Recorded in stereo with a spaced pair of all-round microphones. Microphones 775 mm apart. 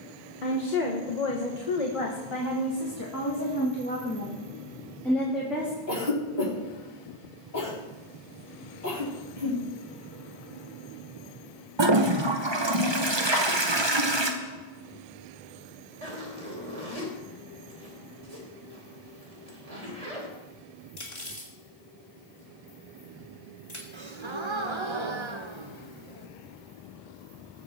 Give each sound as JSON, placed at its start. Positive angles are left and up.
{"t": 0.4, "sound": "a woman speaking", "side_deg": 75, "distance_m": 1.6}
{"t": 5.9, "sound": "a cough", "side_deg": 80, "distance_m": 3.5}
{"t": 11.8, "sound": "a toilet flushing", "side_deg": -35, "distance_m": 1.2}
{"t": 13.3, "sound": "a clap", "side_deg": -45, "distance_m": 7.5}
{"t": 16.0, "sound": "a zipper", "side_deg": -50, "distance_m": 3.0}
{"t": 21.0, "sound": "cutlery clinking", "side_deg": 55, "distance_m": 2.5}
{"t": 23.9, "sound": "a gasp", "side_deg": -40, "distance_m": 1.0}